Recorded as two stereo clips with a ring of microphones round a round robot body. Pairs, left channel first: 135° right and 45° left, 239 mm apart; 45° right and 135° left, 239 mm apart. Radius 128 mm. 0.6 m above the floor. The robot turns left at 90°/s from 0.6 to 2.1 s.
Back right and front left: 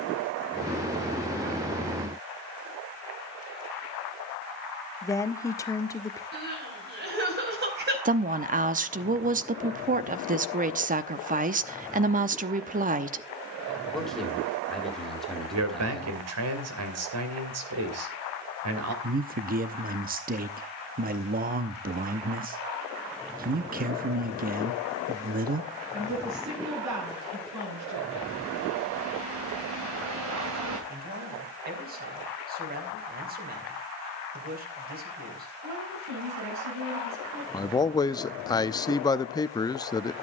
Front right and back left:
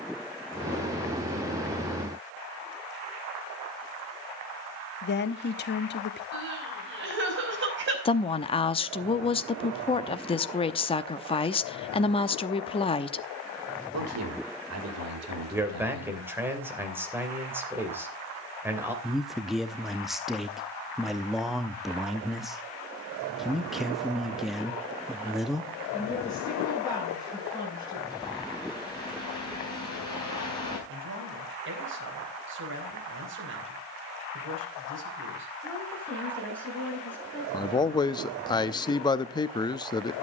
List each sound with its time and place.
5.0 s a woman speaking: 65° right, 1.1 m
6.3 s crying: 90° left, 4 m
8.1 s a woman speaking: 10° left, 0.8 m
13.9 s a man speaking: 135° left, 2 m
15.5 s a man speaking: 55° left, 3 m
19.0 s a man speaking: 45° left, 0.7 m
25.9 s a woman speaking: 30° left, 9.5 m
28.1 s a bird: 30° left, 9.5 m
30.9 s a man speaking: 95° left, 4 m
35.6 s a woman speaking: 40° left, 7 m
37.5 s a man speaking: 85° right, 0.6 m